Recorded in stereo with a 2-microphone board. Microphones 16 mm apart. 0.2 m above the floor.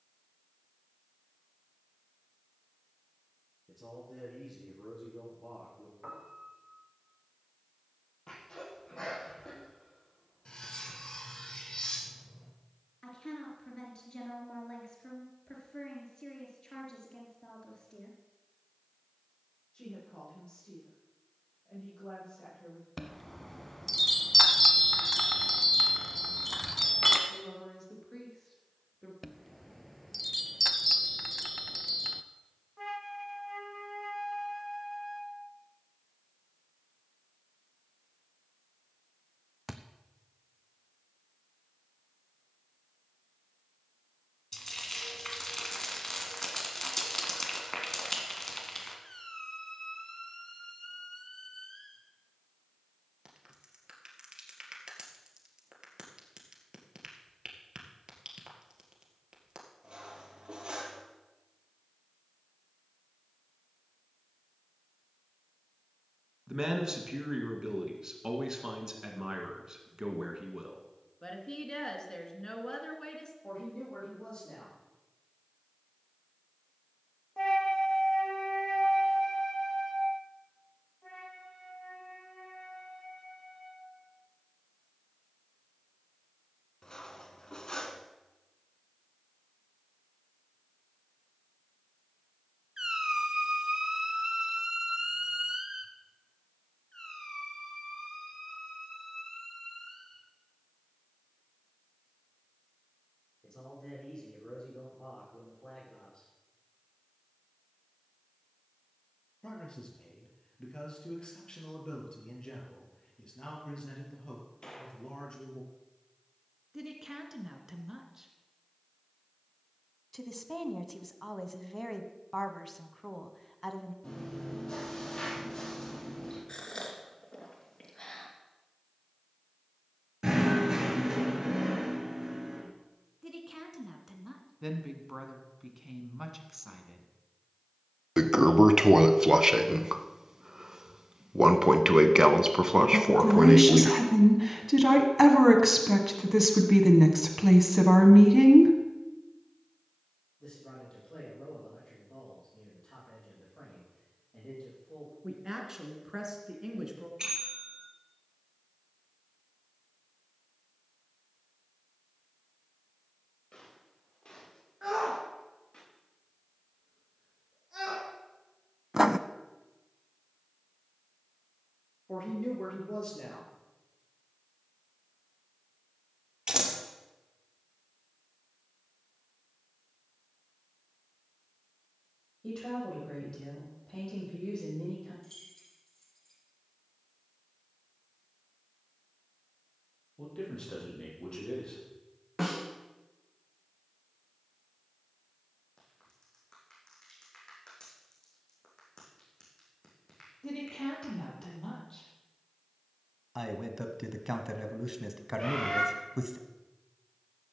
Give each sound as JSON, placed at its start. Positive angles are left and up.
{"t": 3.7, "sound": "a man speaking", "side_deg": 5, "distance_m": 4.5}
{"t": 6.0, "sound": "a piano", "side_deg": -70, "distance_m": 2.5}
{"t": 8.3, "sound": "a sneeze", "side_deg": 75, "distance_m": 7.5}
{"t": 10.4, "sound": "cutlery clinking", "side_deg": 70, "distance_m": 2.5}
{"t": 13.0, "sound": "a woman speaking", "side_deg": 55, "distance_m": 3.0}
{"t": 19.7, "sound": "a woman speaking", "side_deg": 80, "distance_m": 9.0}
{"t": 23.0, "sound": "a chime", "side_deg": 10, "distance_m": 1.2}
{"t": 27.3, "sound": "a woman speaking", "side_deg": 20, "distance_m": 4.0}
{"t": 29.2, "sound": "a chime", "side_deg": 5, "distance_m": 0.6}
{"t": 32.8, "sound": "a flute", "side_deg": 0, "distance_m": 0.6}
{"t": 39.7, "sound": "a thud", "side_deg": 0, "distance_m": 1.0}
{"t": 44.5, "sound": "frying", "side_deg": 25, "distance_m": 2.0}
{"t": 49.0, "sound": "a squeak", "side_deg": 40, "distance_m": 1.5}
{"t": 53.2, "sound": "a crack", "side_deg": -70, "distance_m": 2.0}
{"t": 59.8, "sound": "cutlery clinking", "side_deg": -75, "distance_m": 3.5}
{"t": 66.5, "sound": "a man speaking", "side_deg": -45, "distance_m": 2.0}
{"t": 71.2, "sound": "a woman speaking", "side_deg": 40, "distance_m": 2.5}
{"t": 73.4, "sound": "a woman speaking", "side_deg": 80, "distance_m": 9.0}
{"t": 77.4, "sound": "a flute", "side_deg": 50, "distance_m": 2.0}
{"t": 81.0, "sound": "a flute", "side_deg": 75, "distance_m": 5.0}
{"t": 86.8, "sound": "cutlery clinking", "side_deg": 45, "distance_m": 1.2}
{"t": 92.8, "sound": "a squeak", "side_deg": -45, "distance_m": 1.5}
{"t": 96.9, "sound": "a squeak", "side_deg": 65, "distance_m": 4.5}
{"t": 103.4, "sound": "a man speaking", "side_deg": 65, "distance_m": 9.0}
{"t": 109.4, "sound": "a man speaking", "side_deg": 70, "distance_m": 3.5}
{"t": 114.6, "sound": "a gunshot", "side_deg": 60, "distance_m": 3.0}
{"t": 116.7, "sound": "a woman speaking", "side_deg": -30, "distance_m": 2.0}
{"t": 120.1, "sound": "a woman speaking", "side_deg": 5, "distance_m": 1.2}
{"t": 124.0, "sound": "chewing", "side_deg": 70, "distance_m": 5.5}
{"t": 126.5, "sound": "a gasp", "side_deg": 55, "distance_m": 3.0}
{"t": 130.2, "sound": "knocking", "side_deg": -40, "distance_m": 3.5}
{"t": 133.2, "sound": "a woman speaking", "side_deg": -10, "distance_m": 1.8}
{"t": 134.6, "sound": "a woman speaking", "side_deg": -20, "distance_m": 1.7}
{"t": 138.2, "sound": "a toilet flushing", "side_deg": -45, "distance_m": 0.7}
{"t": 142.9, "sound": "a woman speaking", "side_deg": -20, "distance_m": 1.5}
{"t": 150.4, "sound": "a man speaking", "side_deg": 80, "distance_m": 8.0}
{"t": 155.2, "sound": "a woman speaking", "side_deg": -35, "distance_m": 2.5}
{"t": 157.2, "sound": "a bell", "side_deg": -55, "distance_m": 4.0}
{"t": 163.5, "sound": "footsteps", "side_deg": 75, "distance_m": 7.0}
{"t": 164.8, "sound": "a shout", "side_deg": -25, "distance_m": 2.5}
{"t": 168.9, "sound": "writing", "side_deg": -40, "distance_m": 0.5}
{"t": 172.1, "sound": "a woman speaking", "side_deg": 55, "distance_m": 4.0}
{"t": 176.5, "sound": "scissors", "side_deg": -55, "distance_m": 2.5}
{"t": 182.4, "sound": "a woman speaking", "side_deg": 55, "distance_m": 7.5}
{"t": 185.2, "sound": "keys jangling", "side_deg": 40, "distance_m": 4.5}
{"t": 190.2, "sound": "a man speaking", "side_deg": 70, "distance_m": 6.0}
{"t": 192.4, "sound": "a snare drum", "side_deg": 0, "distance_m": 3.5}
{"t": 195.8, "sound": "a crack", "side_deg": 55, "distance_m": 4.5}
{"t": 200.4, "sound": "a woman speaking", "side_deg": 50, "distance_m": 5.5}
{"t": 203.3, "sound": "a man speaking", "side_deg": -25, "distance_m": 1.3}
{"t": 205.4, "sound": "a bird", "side_deg": 55, "distance_m": 3.0}